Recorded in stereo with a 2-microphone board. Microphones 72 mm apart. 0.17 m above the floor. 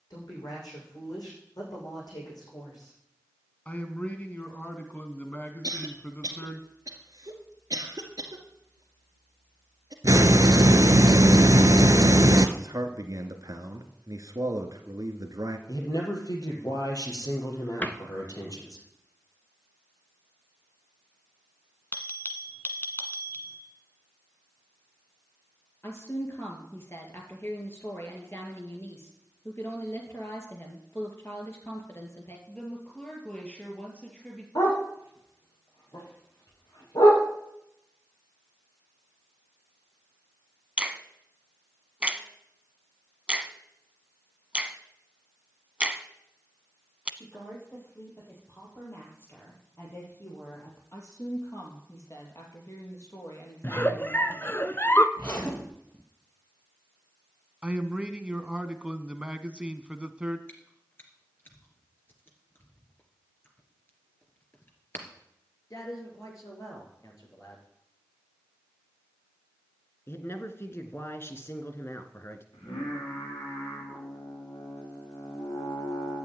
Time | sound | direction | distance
0.1 | a woman speaking | 60° left (ahead or behind) | 9.5 m
3.6 | a man speaking | 20° left (ahead or behind) | 1.8 m
5.6 | a cough | 60° right (ahead or behind) | 2 m
10.0 | a hiss | 55° right (ahead or behind) | 1.3 m
12.6 | a man speaking | 55° right (ahead or behind) | 2 m
15.7 | a man speaking | 60° left (ahead or behind) | 5 m
17.8 | a cupboard door | 25° left (ahead or behind) | 1.3 m
21.9 | a bell | 25° left (ahead or behind) | 1.5 m
25.8 | a woman speaking | 35° left (ahead or behind) | 4 m
32.5 | a woman speaking | 15° left (ahead or behind) | 4 m
34.5 | a dog barking | 65° left (ahead or behind) | 7 m
40.8 | a finger snap | 15° right (ahead or behind) | 0.9 m
47.2 | a woman speaking | 35° left (ahead or behind) | 6 m
50.9 | a woman speaking | 40° left (ahead or behind) | 4.5 m
53.6 | a giggle | 30° left (ahead or behind) | 0.7 m
55.2 | a zipper | 30° left (ahead or behind) | 3.5 m
57.6 | a man speaking | 15° right (ahead or behind) | 1.1 m
60.5 | chewing | 30° left (ahead or behind) | 3 m
65.7 | a man speaking | 55° left (ahead or behind) | 4 m
70.1 | a man speaking | 35° left (ahead or behind) | 1.9 m
72.5 | singing | 80° left | 6 m